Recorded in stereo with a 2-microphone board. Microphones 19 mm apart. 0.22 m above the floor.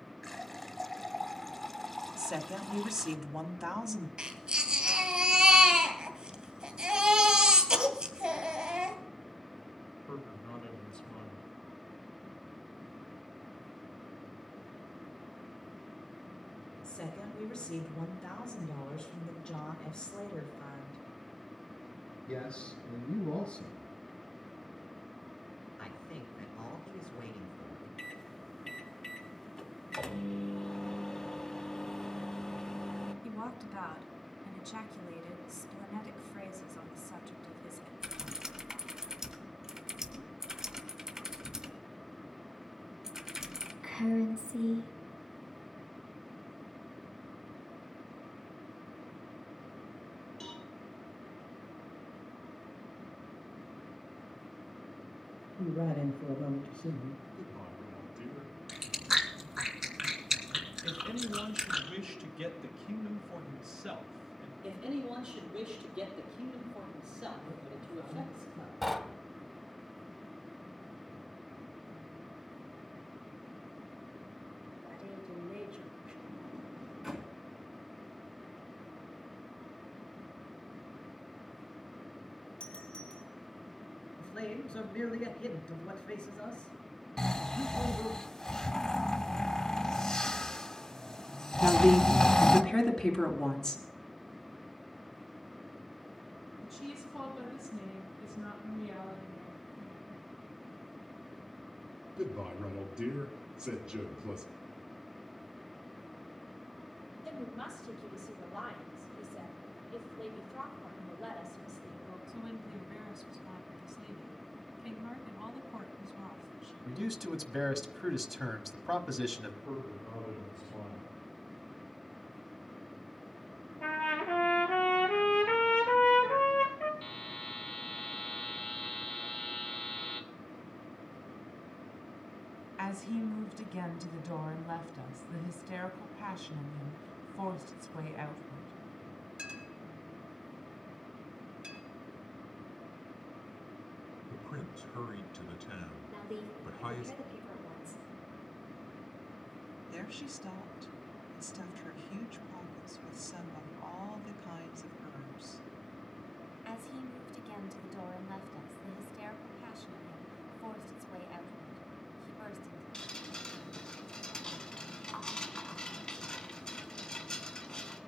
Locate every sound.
0.2 s a running tap: 5° left (ahead or behind), 0.8 m
2.2 s a woman speaking: 35° right (ahead or behind), 1.1 m
4.2 s a baby crying: 65° right (ahead or behind), 2 m
10.1 s a man speaking: 50° left (ahead or behind), 2.5 m
16.8 s a woman speaking: 45° left (ahead or behind), 3 m
22.3 s a man speaking: 65° left (ahead or behind), 3 m
25.8 s a man speaking: 45° left (ahead or behind), 3.5 m
28.0 s a microwave: 25° left (ahead or behind), 1.3 m
33.2 s a woman speaking: 5° left (ahead or behind), 2 m
38.0 s typing on a keyboard: 40° right (ahead or behind), 1.7 m
43.8 s a woman speaking: 40° right (ahead or behind), 1.8 m
50.4 s a cowbell: 25° left (ahead or behind), 2.5 m
55.6 s a man speaking: 60° left (ahead or behind), 3.5 m
57.4 s a man speaking: 55° right (ahead or behind), 2.5 m
58.7 s chewing: 25° right (ahead or behind), 2.5 m
60.8 s a man speaking: 35° right (ahead or behind), 2.5 m
64.6 s a man speaking: 60° right (ahead or behind), 5.5 m
67.4 s a man speaking: 50° right (ahead or behind), 8.5 m
68.8 s knocking: 10° right (ahead or behind), 0.9 m
74.8 s a woman speaking: 70° right (ahead or behind), 3.5 m
76.2 s a sliding door: 20° right (ahead or behind), 2.5 m
82.6 s a doorbell: 60° left (ahead or behind), 5 m
84.2 s a man speaking: 60° left (ahead or behind), 3 m
87.2 s snoring: 30° left (ahead or behind), 1.1 m
91.6 s a woman speaking: 30° left (ahead or behind), 3 m
96.6 s a woman speaking: 5° right (ahead or behind), 7.5 m
102.2 s a man speaking: 55° right (ahead or behind), 3.5 m
107.2 s a woman speaking: 10° right (ahead or behind), 6.5 m
112.3 s a woman speaking: 25° right (ahead or behind), 1.8 m
116.8 s a man speaking: 10° right (ahead or behind), 1.2 m
119.7 s a man speaking: 5° right (ahead or behind), 8.5 m
123.8 s a trumpet: 85° left, 2.5 m
127.0 s a buzzer: 30° left (ahead or behind), 1.2 m
132.8 s a woman speaking: 5° right (ahead or behind), 1.2 m
139.4 s a clink: 60° right (ahead or behind), 2.5 m
144.3 s a man speaking: 30° left (ahead or behind), 1.1 m
146.1 s a woman speaking: 40° right (ahead or behind), 5.5 m
149.9 s a woman speaking: 5° right (ahead or behind), 1.2 m
156.7 s a woman speaking: 15° right (ahead or behind), 1.2 m
162.9 s dripping: 40° left (ahead or behind), 2.5 m